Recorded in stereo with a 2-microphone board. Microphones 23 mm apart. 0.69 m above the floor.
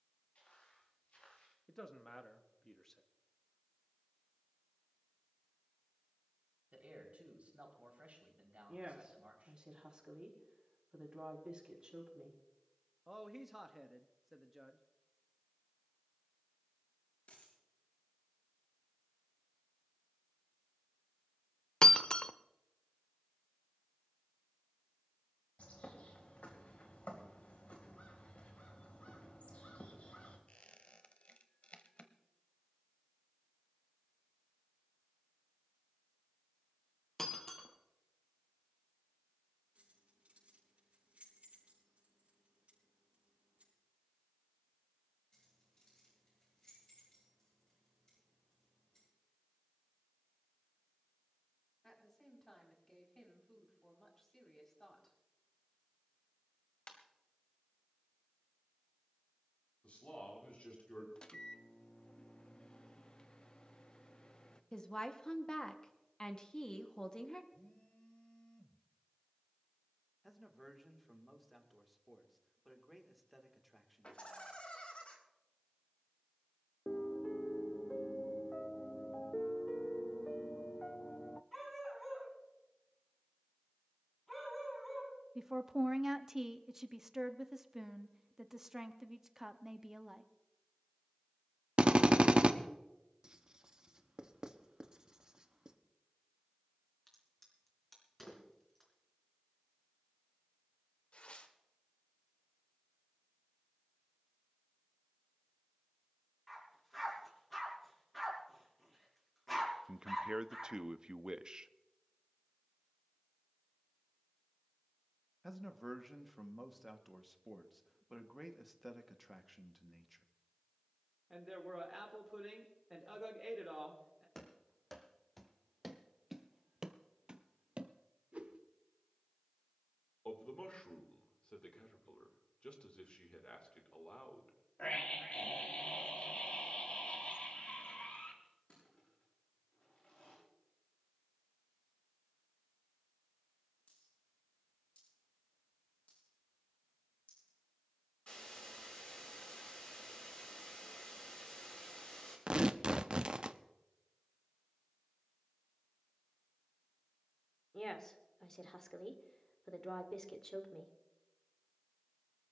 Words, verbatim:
It doesn't matter, Peter said. "Yes," I said huskily, for the dry biscuit choked me. "Oh, he's hot-headed," said the judge. At the same time, it gave him food for much serious thought. The Slav is just your... His wife hung back, and he, holding her... Has an aversion for most outdoor sports, but a great aesthetic attraction. Before pouring out tea, it should be stirred with a spoon, that the strength of each cup may be alike. And compare the two if you wish. Has an aversion for most outdoor sports, but a great aesthetic attraction to nature. And there were apple pudding, and Uggug ate it all. Of the mushroom, said the caterpillar, just as if she had asked it aloud. "Yes," I said huskily, for the dry biscuit choked me.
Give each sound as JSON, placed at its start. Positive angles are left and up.
{"t": 0.3, "sound": "footsteps", "side_deg": 80, "distance_m": 9.0}
{"t": 1.7, "sound": "a man speaking", "side_deg": 15, "distance_m": 1.1}
{"t": 6.7, "sound": "a man speaking", "side_deg": -75, "distance_m": 4.5}
{"t": 8.7, "sound": "a woman speaking", "side_deg": -35, "distance_m": 4.5}
{"t": 13.1, "sound": "a man speaking", "side_deg": -15, "distance_m": 0.9}
{"t": 17.3, "sound": "a dropped coin", "side_deg": 65, "distance_m": 4.0}
{"t": 21.8, "sound": "breaking glass", "side_deg": 35, "distance_m": 0.6}
{"t": 25.6, "sound": "a bird", "side_deg": 70, "distance_m": 3.0}
{"t": 30.5, "sound": "a squeak", "side_deg": 70, "distance_m": 1.0}
{"t": 37.2, "sound": "breaking glass", "side_deg": 10, "distance_m": 2.0}
{"t": 39.8, "sound": "keys jangling", "side_deg": -65, "distance_m": 5.0}
{"t": 45.3, "sound": "keys jangling", "side_deg": 35, "distance_m": 9.5}
{"t": 51.8, "sound": "a woman speaking", "side_deg": 10, "distance_m": 5.0}
{"t": 56.9, "sound": "a ringtone", "side_deg": 55, "distance_m": 2.5}
{"t": 59.8, "sound": "a man speaking", "side_deg": 65, "distance_m": 5.5}
{"t": 61.1, "sound": "a microwave", "side_deg": 35, "distance_m": 0.9}
{"t": 64.7, "sound": "a woman speaking", "side_deg": 30, "distance_m": 1.2}
{"t": 67.5, "sound": "a phone buzzing", "side_deg": 45, "distance_m": 2.0}
{"t": 70.2, "sound": "a man speaking", "side_deg": -10, "distance_m": 2.0}
{"t": 74.0, "sound": "laughter", "side_deg": 65, "distance_m": 3.5}
{"t": 76.9, "sound": "a piano", "side_deg": 30, "distance_m": 0.5}
{"t": 81.5, "sound": "a dog barking", "side_deg": 15, "distance_m": 9.0}
{"t": 85.3, "sound": "a woman speaking", "side_deg": -25, "distance_m": 1.0}
{"t": 91.8, "sound": "a drill", "side_deg": -55, "distance_m": 0.9}
{"t": 93.2, "sound": "writing", "side_deg": -40, "distance_m": 1.1}
{"t": 97.1, "sound": "a crack", "side_deg": 20, "distance_m": 3.5}
{"t": 101.1, "sound": "tearing paper", "side_deg": 50, "distance_m": 1.2}
{"t": 106.5, "sound": "a dog barking", "side_deg": 0, "distance_m": 4.5}
{"t": 109.9, "sound": "a man speaking", "side_deg": -35, "distance_m": 0.6}
{"t": 115.4, "sound": "a man speaking", "side_deg": 0, "distance_m": 1.2}
{"t": 121.3, "sound": "a man speaking", "side_deg": -25, "distance_m": 2.0}
{"t": 124.3, "sound": "running footsteps", "side_deg": 20, "distance_m": 2.0}
{"t": 128.3, "sound": "a whoosh", "side_deg": -75, "distance_m": 1.3}
{"t": 130.2, "sound": "a man speaking", "side_deg": 40, "distance_m": 2.5}
{"t": 134.8, "sound": "a scream", "side_deg": 55, "distance_m": 3.5}
{"t": 138.4, "sound": "crushing", "side_deg": 70, "distance_m": 9.5}
{"t": 143.9, "sound": "a dropped coin", "side_deg": 85, "distance_m": 6.0}
{"t": 148.3, "sound": "a hiss", "side_deg": 45, "distance_m": 7.5}
{"t": 152.5, "sound": "tearing paper", "side_deg": -45, "distance_m": 0.6}
{"t": 157.7, "sound": "a woman speaking", "side_deg": 30, "distance_m": 1.6}